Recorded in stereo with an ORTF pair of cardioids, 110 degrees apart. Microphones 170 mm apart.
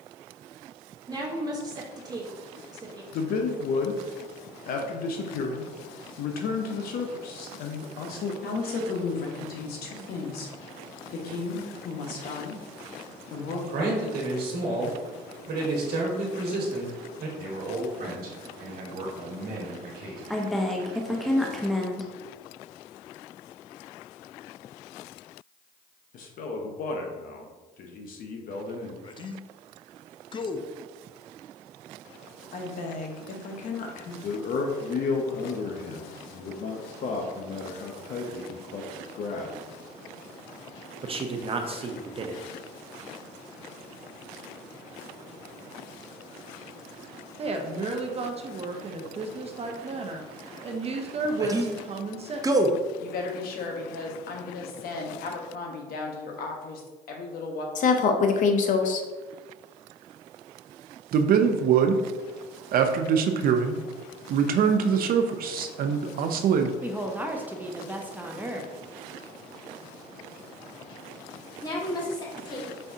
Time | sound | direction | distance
1.1 | a woman speaking | 20° right | 1.3 m
3.1 | a man speaking | 65° left | 0.7 m
8.4 | a woman speaking | 70° left | 1.2 m
13.7 | a man speaking | 70° right | 1.3 m
17.4 | a man speaking | 55° right | 1.4 m
20.3 | a woman speaking | straight ahead | 0.6 m
26.1 | a man speaking | 60° left | 0.9 m
29.0 | a man speaking | 30° left | 0.5 m
32.5 | a woman speaking | 50° left | 1.1 m
34.2 | a man speaking | 55° left | 0.8 m
41.0 | a man speaking | 35° right | 0.7 m
47.4 | a woman speaking | 35° right | 0.8 m
51.4 | a man speaking | 20° right | 0.7 m
53.0 | a woman speaking | 65° left | 1.1 m
57.8 | a woman speaking | 50° left | 0.7 m
61.1 | a man speaking | 60° right | 0.6 m
66.8 | a woman speaking | 10° right | 0.8 m
71.6 | a woman speaking | 25° left | 1.8 m